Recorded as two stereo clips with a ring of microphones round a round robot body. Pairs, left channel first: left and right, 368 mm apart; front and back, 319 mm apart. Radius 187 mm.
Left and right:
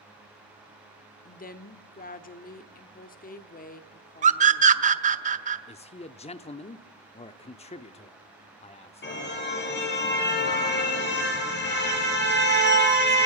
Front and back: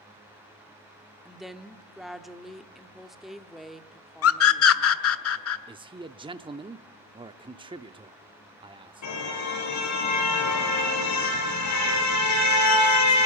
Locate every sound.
1.2 s a woman speaking: 90° left, 1.3 m
4.2 s a scream: 25° right, 1.4 m
5.7 s a man speaking: 130° left, 0.7 m
9.0 s a car horn: 30° left, 5.5 m